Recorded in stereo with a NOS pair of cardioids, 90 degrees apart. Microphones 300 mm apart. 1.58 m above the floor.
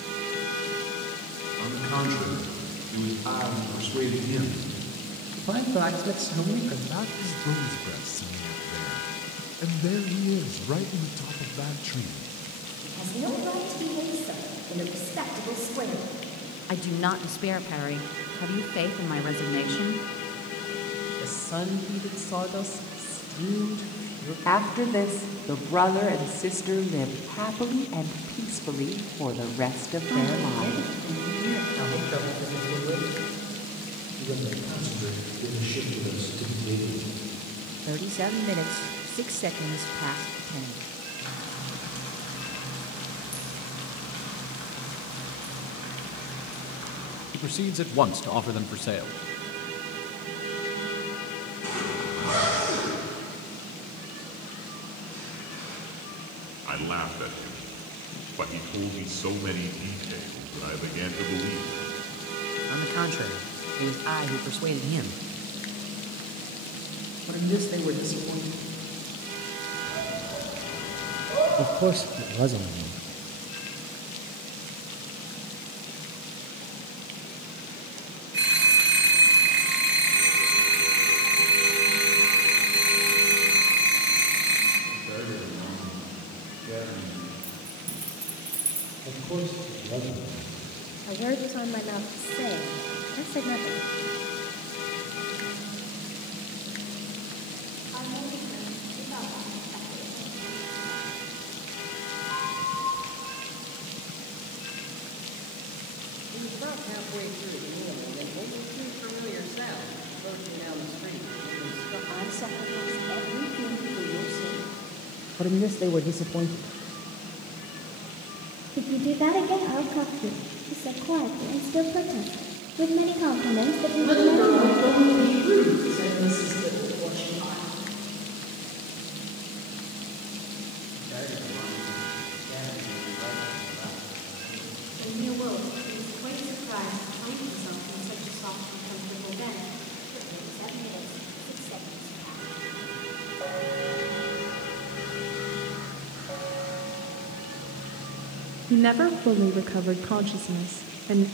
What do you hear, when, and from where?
1.6 s a man speaking: 50° right, 3 m
5.4 s a man speaking: 40° right, 1.8 m
6.9 s a man speaking: 60° left, 0.6 m
12.8 s a woman speaking: 45° right, 3.5 m
16.7 s a woman speaking: 50° left, 0.7 m
21.2 s a woman speaking: 10° left, 1.6 m
24.4 s a woman speaking: 10° left, 1.2 m
30.1 s a woman speaking: 30° right, 3 m
31.7 s a man speaking: 45° right, 4 m
34.2 s a man speaking: 55° right, 3.5 m
37.9 s a woman speaking: 35° right, 0.6 m
41.2 s frying: 65° right, 5 m
47.3 s a man speaking: 70° left, 0.6 m
51.6 s a zipper: 55° right, 6.5 m
56.6 s a man speaking: 65° right, 1.5 m
62.7 s a man speaking: 55° right, 0.7 m
67.3 s a man speaking: 40° right, 2.5 m
69.8 s a shout: 50° right, 4.5 m
71.6 s a man speaking: 30° right, 0.5 m
78.3 s a phone ringing: 40° right, 1.3 m
84.9 s a man speaking: 65° right, 3 m
87.4 s keys jangling: 50° right, 3 m
89.0 s a man speaking: 20° right, 3 m
91.1 s a woman speaking: 30° left, 1.0 m
97.9 s a woman speaking: 55° right, 5.5 m
102.3 s a flute: 65° right, 4 m
106.3 s a man speaking: 45° right, 2.5 m
112.1 s a woman speaking: 20° right, 2.5 m
115.4 s a man speaking: 10° left, 0.5 m
118.8 s a woman speaking: 20° right, 1.0 m
124.0 s a woman speaking: 35° right, 5.5 m
131.0 s a man speaking: 60° right, 5 m
135.0 s a woman speaking: 60° right, 3.5 m
140.3 s a woman speaking: 65° right, 2.5 m
143.4 s a bell: 10° right, 2.5 m
148.7 s a woman speaking: 45° right, 0.6 m